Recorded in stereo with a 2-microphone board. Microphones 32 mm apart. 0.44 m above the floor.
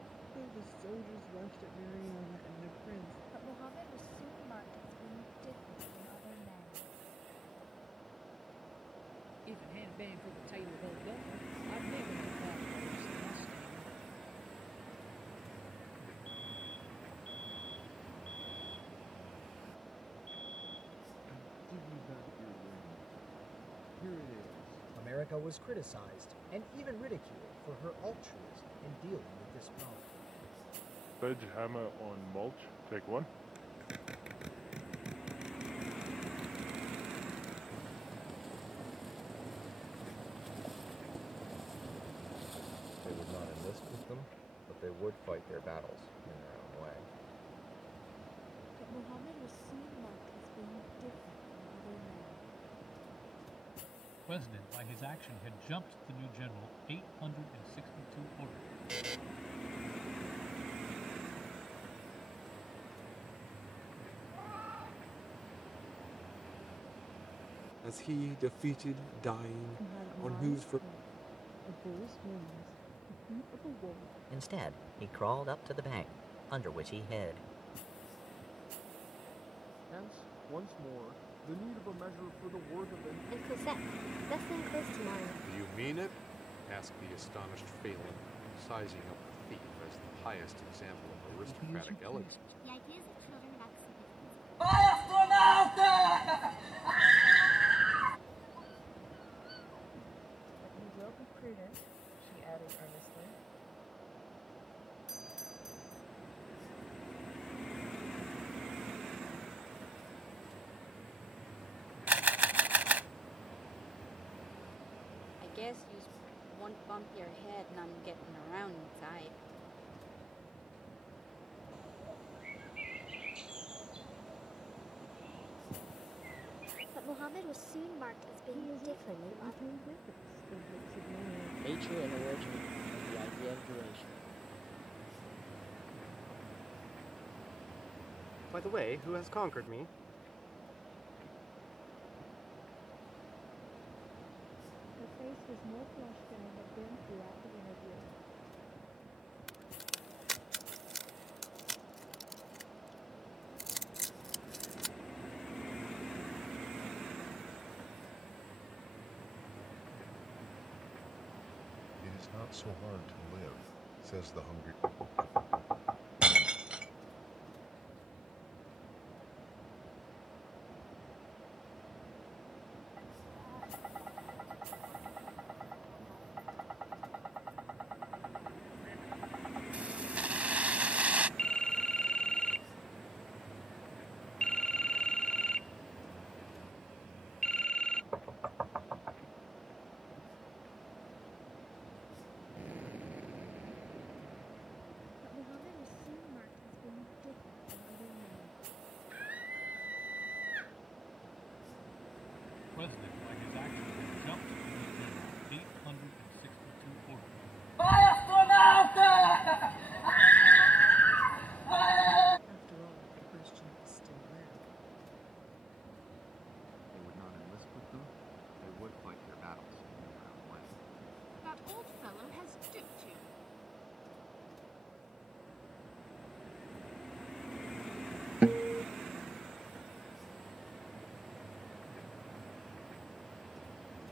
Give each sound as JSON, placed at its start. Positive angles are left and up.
{"t": 0.3, "sound": "a woman speaking", "side_deg": 20}
{"t": 3.3, "sound": "a woman speaking", "side_deg": 35}
{"t": 9.5, "sound": "a woman speaking", "side_deg": -60}
{"t": 16.3, "sound": "a fire alarm", "side_deg": 35}
{"t": 21.3, "sound": "a man speaking", "side_deg": 40}
{"t": 24.9, "sound": "a man speaking", "side_deg": -40}
{"t": 31.2, "sound": "hammering", "side_deg": -50}
{"t": 33.5, "sound": "a zipper", "side_deg": -30}
{"t": 37.7, "sound": "boiling", "side_deg": -5}
{"t": 43.0, "sound": "a man speaking", "side_deg": 10}
{"t": 48.8, "sound": "a woman speaking", "side_deg": 10}
{"t": 54.3, "sound": "a man speaking", "side_deg": 35}
{"t": 58.9, "sound": "a buzzer", "side_deg": -20}
{"t": 64.3, "sound": "a cat meowing", "side_deg": -60}
{"t": 67.8, "sound": "a man speaking", "side_deg": 10}
{"t": 69.8, "sound": "a woman speaking", "side_deg": -15}
{"t": 74.3, "sound": "a man speaking", "side_deg": 10}
{"t": 79.9, "sound": "a man speaking", "side_deg": -40}
{"t": 83.3, "sound": "a woman speaking", "side_deg": 20}
{"t": 85.5, "sound": "a man speaking", "side_deg": 0}
{"t": 91.3, "sound": "a man speaking", "side_deg": 70}
{"t": 92.6, "sound": "a woman speaking", "side_deg": 65}
{"t": 94.6, "sound": "a scream", "side_deg": -20}
{"t": 98.3, "sound": "a squeak", "side_deg": 5}
{"t": 100.6, "sound": "a woman speaking", "side_deg": 50}
{"t": 105.1, "sound": "a doorbell", "side_deg": -15}
{"t": 112.1, "sound": "a camera shutter", "side_deg": -70}
{"t": 115.4, "sound": "a woman speaking", "side_deg": 30}
{"t": 121.7, "sound": "a bird", "side_deg": -25}
{"t": 127.0, "sound": "a woman speaking", "side_deg": -20}
{"t": 128.5, "sound": "a woman speaking", "side_deg": 15}
{"t": 131.6, "sound": "a man speaking", "side_deg": -5}
{"t": 138.5, "sound": "a man speaking", "side_deg": 30}
{"t": 145.0, "sound": "a woman speaking", "side_deg": -35}
{"t": 149.5, "sound": "a crack", "side_deg": 10}
{"t": 162.0, "sound": "a man speaking", "side_deg": -5}
{"t": 164.8, "sound": "knocking", "side_deg": 15}
{"t": 166.2, "sound": "breaking glass", "side_deg": -35}
{"t": 173.0, "sound": "tapping", "side_deg": -50}
{"t": 179.7, "sound": "keys jangling", "side_deg": -50}
{"t": 181.4, "sound": "a phone ringing", "side_deg": 30}
{"t": 188.1, "sound": "knocking", "side_deg": -40}
{"t": 192.6, "sound": "an explosion", "side_deg": -65}
{"t": 195.2, "sound": "a woman speaking", "side_deg": -30}
{"t": 199.1, "sound": "a scream", "side_deg": -50}
{"t": 202.8, "sound": "a man speaking", "side_deg": 70}
{"t": 207.8, "sound": "a scream", "side_deg": 60}
{"t": 212.5, "sound": "a woman speaking", "side_deg": -25}
{"t": 216.9, "sound": "a man speaking", "side_deg": -50}
{"t": 221.4, "sound": "a woman speaking", "side_deg": -30}
{"t": 228.4, "sound": "a guitar", "side_deg": -35}